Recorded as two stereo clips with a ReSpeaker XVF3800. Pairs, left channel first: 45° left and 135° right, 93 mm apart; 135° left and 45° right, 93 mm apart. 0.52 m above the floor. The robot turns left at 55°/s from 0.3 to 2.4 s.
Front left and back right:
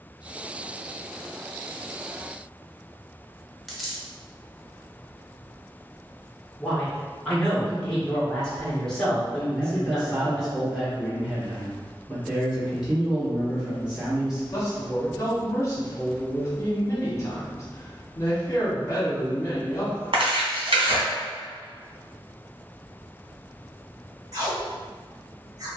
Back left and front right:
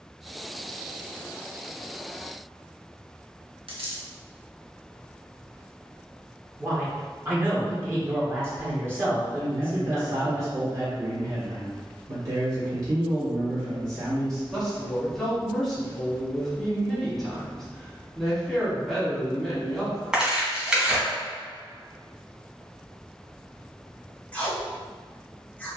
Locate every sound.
3.7 s a dropped coin: 45° right, 0.8 m
6.6 s a man speaking: 25° right, 1.1 m
9.5 s a man speaking: 60° right, 1.7 m
14.5 s a man speaking: 45° left, 1.0 m
20.1 s tearing paper: 125° right, 1.2 m
24.3 s tape being pulled: 160° right, 1.1 m